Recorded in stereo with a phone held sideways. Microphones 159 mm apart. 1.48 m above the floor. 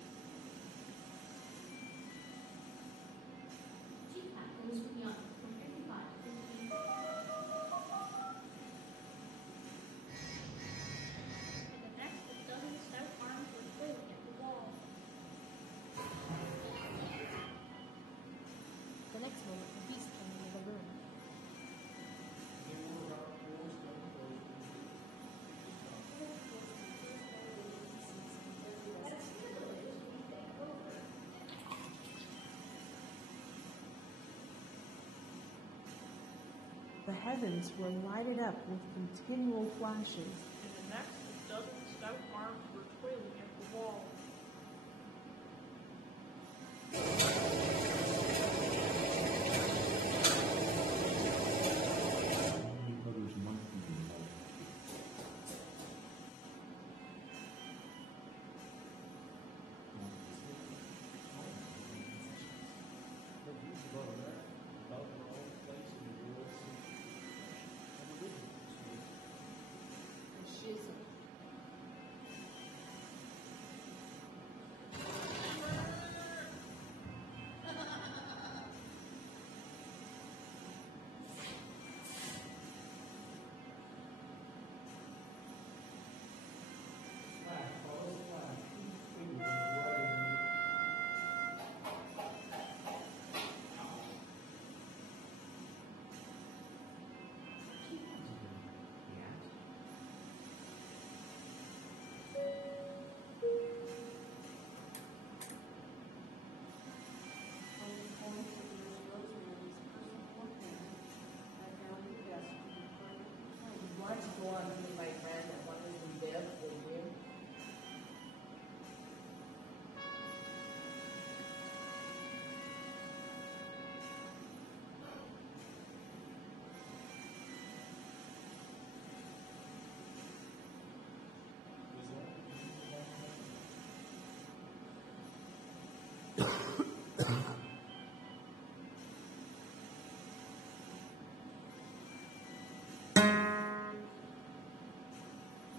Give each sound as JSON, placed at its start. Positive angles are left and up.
{"t": 4.1, "sound": "a woman speaking", "side_deg": -30, "distance_m": 5.0}
{"t": 6.7, "sound": "a phone buzzing", "side_deg": -85, "distance_m": 4.0}
{"t": 11.7, "sound": "a woman speaking", "side_deg": -60, "distance_m": 1.2}
{"t": 16.0, "sound": "a bell", "side_deg": -75, "distance_m": 1.0}
{"t": 19.1, "sound": "a woman speaking", "side_deg": 25, "distance_m": 0.6}
{"t": 22.6, "sound": "a man speaking", "side_deg": -80, "distance_m": 3.0}
{"t": 26.1, "sound": "a woman speaking", "side_deg": 50, "distance_m": 1.7}
{"t": 29.0, "sound": "a woman speaking", "side_deg": -20, "distance_m": 5.0}
{"t": 31.5, "sound": "chewing", "side_deg": -35, "distance_m": 1.0}
{"t": 37.1, "sound": "a woman speaking", "side_deg": 20, "distance_m": 0.7}
{"t": 40.6, "sound": "a woman speaking", "side_deg": -10, "distance_m": 1.4}
{"t": 46.9, "sound": "boiling", "side_deg": -75, "distance_m": 4.0}
{"t": 52.6, "sound": "a man speaking", "side_deg": -50, "distance_m": 1.2}
{"t": 54.9, "sound": "running footsteps", "side_deg": 0, "distance_m": 2.5}
{"t": 59.9, "sound": "a man speaking", "side_deg": -10, "distance_m": 2.0}
{"t": 63.5, "sound": "a man speaking", "side_deg": -5, "distance_m": 1.4}
{"t": 70.3, "sound": "a woman speaking", "side_deg": -25, "distance_m": 1.6}
{"t": 74.9, "sound": "laughter", "side_deg": 35, "distance_m": 3.0}
{"t": 81.2, "sound": "tearing paper", "side_deg": -20, "distance_m": 6.0}
{"t": 87.4, "sound": "a man speaking", "side_deg": -75, "distance_m": 2.5}
{"t": 89.4, "sound": "a flute", "side_deg": 0, "distance_m": 5.5}
{"t": 91.6, "sound": "a whoosh", "side_deg": -25, "distance_m": 4.5}
{"t": 97.7, "sound": "a man speaking", "side_deg": -70, "distance_m": 1.0}
{"t": 102.3, "sound": "a chime", "side_deg": 45, "distance_m": 0.7}
{"t": 107.8, "sound": "a woman speaking", "side_deg": 20, "distance_m": 2.5}
{"t": 113.8, "sound": "a woman speaking", "side_deg": -25, "distance_m": 1.6}
{"t": 120.0, "sound": "a trumpet", "side_deg": 25, "distance_m": 0.5}
{"t": 125.0, "sound": "whispering", "side_deg": 35, "distance_m": 2.0}
{"t": 131.9, "sound": "a man speaking", "side_deg": 25, "distance_m": 6.0}
{"t": 136.4, "sound": "a cough", "side_deg": -20, "distance_m": 0.6}
{"t": 143.2, "sound": "a guitar", "side_deg": -20, "distance_m": 0.7}